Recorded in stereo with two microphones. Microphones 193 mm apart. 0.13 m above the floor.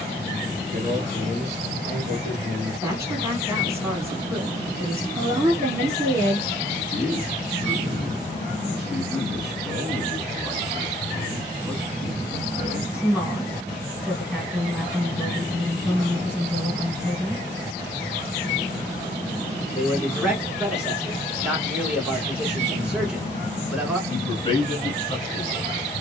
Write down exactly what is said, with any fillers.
That's what that's out as far as I put. Oh, okay, I see it. Smart, said the captain, laughing indulgently and filming with his umbrella by his turban. They were the direct predecessors, not merely of our physicians and surgeons, but of our... He forbade them to touch the book.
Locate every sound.
0.7 s a man speaking: 40° right (ahead or behind), 1.8 m; by 2.7 s 15° right (ahead or behind), 1.5 m
2.8 s a woman speaking: 15° right (ahead or behind), 1.5 m
5.2 s a woman speaking: 15° right (ahead or behind), 1.6 m
6.7 s a man speaking: centre (ahead or behind), 1.8 m
12.9 s a woman speaking: 5° right (ahead or behind), 1.7 m
19.8 s a man speaking: 5° right (ahead or behind), 1.1 m
24.1 s a man speaking: 25° left (ahead or behind), 1.1 m